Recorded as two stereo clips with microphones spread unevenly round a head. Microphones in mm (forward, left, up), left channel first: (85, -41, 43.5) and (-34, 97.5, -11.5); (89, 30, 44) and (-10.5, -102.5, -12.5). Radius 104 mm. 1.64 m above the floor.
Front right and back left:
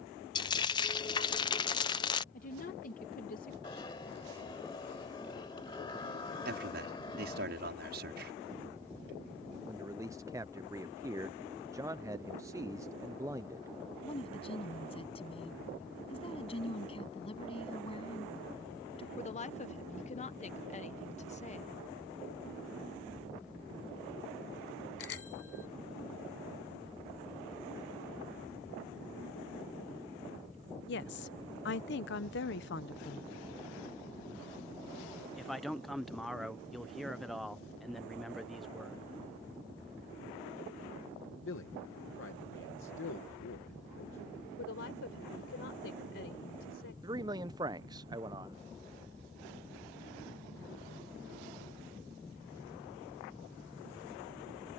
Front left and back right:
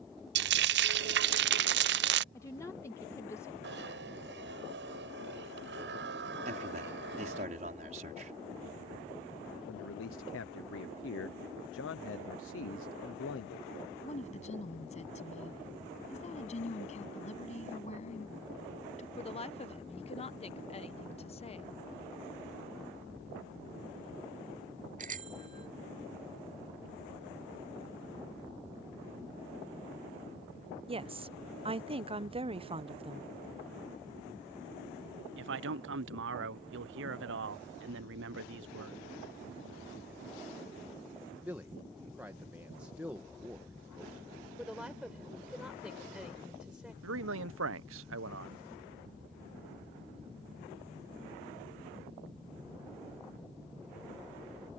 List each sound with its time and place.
0.3 s frying: 105° right
2.3 s a woman speaking: 15° right
3.6 s a zipper: 115° right
6.5 s a man speaking: 175° left
9.7 s a man speaking: 60° left
14.0 s a woman speaking: 10° left
19.2 s a woman speaking: straight ahead
25.0 s a bicycle bell: 85° right
30.9 s a woman speaking: 65° right
35.4 s a man speaking: 135° right
41.4 s a man speaking: 45° right
44.6 s a woman speaking: 40° right
47.0 s a man speaking: 150° right